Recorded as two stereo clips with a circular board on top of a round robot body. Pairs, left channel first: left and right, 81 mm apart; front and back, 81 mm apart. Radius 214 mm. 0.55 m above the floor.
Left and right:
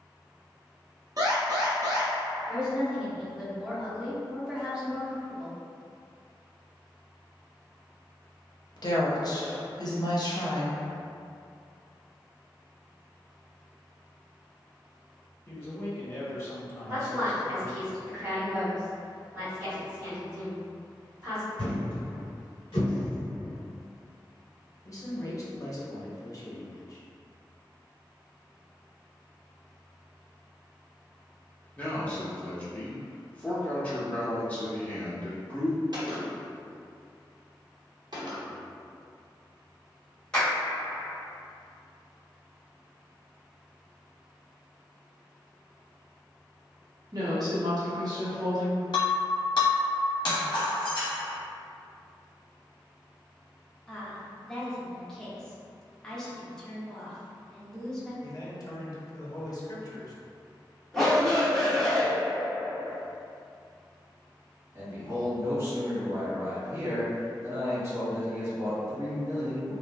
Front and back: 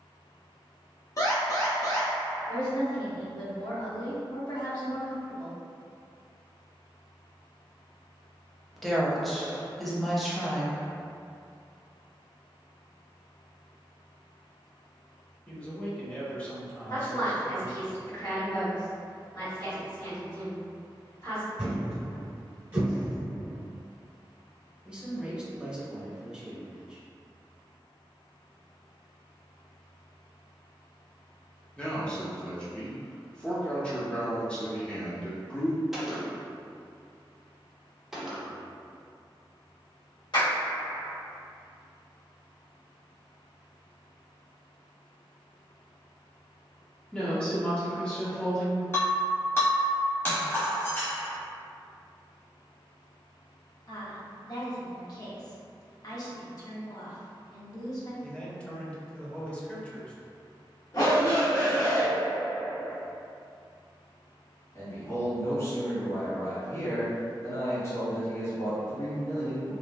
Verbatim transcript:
There's nothing in England more ugly, or perhaps more comfortable. Dulwich is my shrine. He was awakened after some time Such spent life as secluded. kissed a crowding rose, light scattered scant and dim, past Recently reached the place appointed for the shooting match. Now, said Fledgeby, fork out your barrel and steady hand, and prove. No, said Monty Crichton, halting. Ah, that is another case. I shall be turned off and lose my. He then turned to the Holy Scriptures. And behold, no sooner do I arrive here than I am told that he has bought three million books.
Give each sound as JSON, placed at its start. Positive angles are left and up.
{"t": 1.2, "sound": "an alarm", "azimuth_deg": -45, "distance_m": 0.8}
{"t": 2.5, "sound": "a woman speaking", "azimuth_deg": -10, "distance_m": 1.7}
{"t": 8.8, "sound": "a woman speaking", "azimuth_deg": 90, "distance_m": 0.9}
{"t": 15.5, "sound": "a man speaking", "azimuth_deg": 60, "distance_m": 1.1}
{"t": 16.9, "sound": "a woman speaking", "azimuth_deg": -20, "distance_m": 1.8}
{"t": 21.6, "sound": "a thud", "azimuth_deg": 115, "distance_m": 0.8}
{"t": 24.9, "sound": "a man speaking", "azimuth_deg": 105, "distance_m": 1.0}
{"t": 31.8, "sound": "a man speaking", "azimuth_deg": 50, "distance_m": 1.1}
{"t": 35.9, "sound": "a gunshot", "azimuth_deg": -95, "distance_m": 1.0}
{"t": 40.3, "sound": "a clap", "azimuth_deg": 10, "distance_m": 1.8}
{"t": 47.1, "sound": "a woman speaking", "azimuth_deg": -75, "distance_m": 0.9}
{"t": 48.9, "sound": "breaking glass", "azimuth_deg": 60, "distance_m": 0.8}
{"t": 53.9, "sound": "a woman speaking", "azimuth_deg": 10, "distance_m": 1.1}
{"t": 58.2, "sound": "a man speaking", "azimuth_deg": 70, "distance_m": 0.8}
{"t": 60.9, "sound": "a shout", "azimuth_deg": 5, "distance_m": 1.9}
{"t": 64.8, "sound": "a man speaking", "azimuth_deg": -40, "distance_m": 1.6}